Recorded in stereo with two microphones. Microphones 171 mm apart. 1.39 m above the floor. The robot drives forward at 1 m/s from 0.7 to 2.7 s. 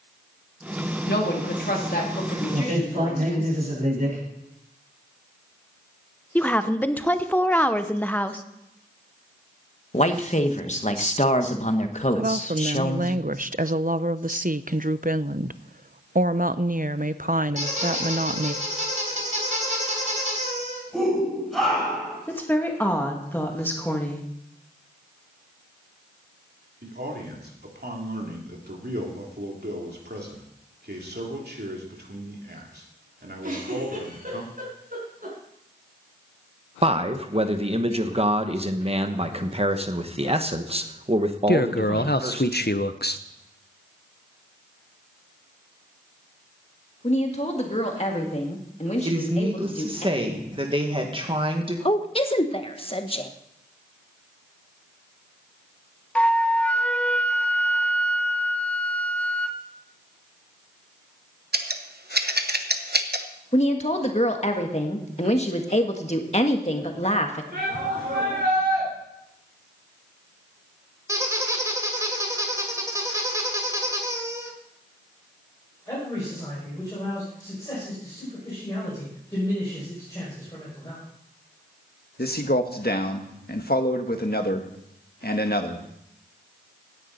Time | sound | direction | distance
1.1 | a woman speaking | 80° left | 2.5 m
2.5 | a man speaking | 55° right (ahead or behind) | 5.5 m
6.3 | a woman speaking | 10° left (ahead or behind) | 0.7 m
9.9 | a man speaking | 45° left (ahead or behind) | 1.2 m
12.2 | a woman speaking | 55° right (ahead or behind) | 0.5 m
17.6 | a squeak | 45° right (ahead or behind) | 3.5 m
20.9 | a shout | centre (ahead or behind) | 8 m
22.3 | a woman speaking | 10° left (ahead or behind) | 2 m
26.8 | a man speaking | 85° right | 3 m
33.4 | a giggle | 60° right (ahead or behind) | 4.5 m
36.8 | a man speaking | 40° right (ahead or behind) | 0.9 m
41.5 | a man speaking | 85° left | 0.7 m
47.0 | a woman speaking | 45° left (ahead or behind) | 1.9 m
49.0 | a woman speaking | 35° right (ahead or behind) | 1.8 m
51.9 | a woman speaking | 35° left (ahead or behind) | 1.2 m
56.1 | a flute | 5° left (ahead or behind) | 0.6 m
61.5 | scissors | 80° right | 0.9 m
63.5 | a woman speaking | 45° left (ahead or behind) | 1.6 m
67.5 | a shout | 80° right | 4 m
71.1 | a squeak | 20° right (ahead or behind) | 2 m
75.9 | a man speaking | 20° left (ahead or behind) | 5.5 m
82.2 | a man speaking | 75° left (ahead or behind) | 1.4 m